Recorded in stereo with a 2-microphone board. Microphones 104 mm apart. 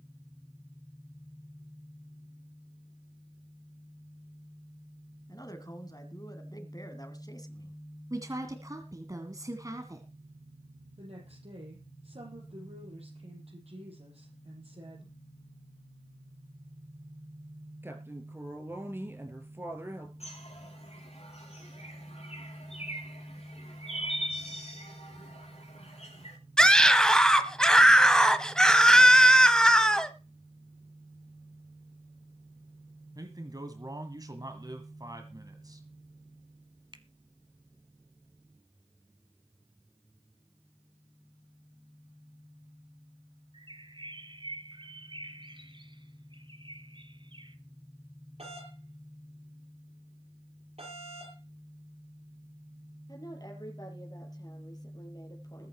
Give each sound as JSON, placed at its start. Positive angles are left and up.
{"t": 5.3, "sound": "a man speaking", "side_deg": 35, "distance_m": 2.0}
{"t": 8.1, "sound": "a woman speaking", "side_deg": -35, "distance_m": 2.0}
{"t": 11.0, "sound": "a woman speaking", "side_deg": -75, "distance_m": 8.0}
{"t": 17.8, "sound": "a woman speaking", "side_deg": -20, "distance_m": 4.0}
{"t": 20.2, "sound": "a bird", "side_deg": 75, "distance_m": 6.0}
{"t": 26.6, "sound": "a scream", "side_deg": 5, "distance_m": 1.0}
{"t": 33.1, "sound": "a man speaking", "side_deg": -35, "distance_m": 1.7}
{"t": 36.9, "sound": "a finger snap", "side_deg": -50, "distance_m": 1.1}
{"t": 43.5, "sound": "a bird", "side_deg": -50, "distance_m": 1.4}
{"t": 48.4, "sound": "a doorbell", "side_deg": -70, "distance_m": 7.0}
{"t": 53.1, "sound": "a woman speaking", "side_deg": 40, "distance_m": 5.5}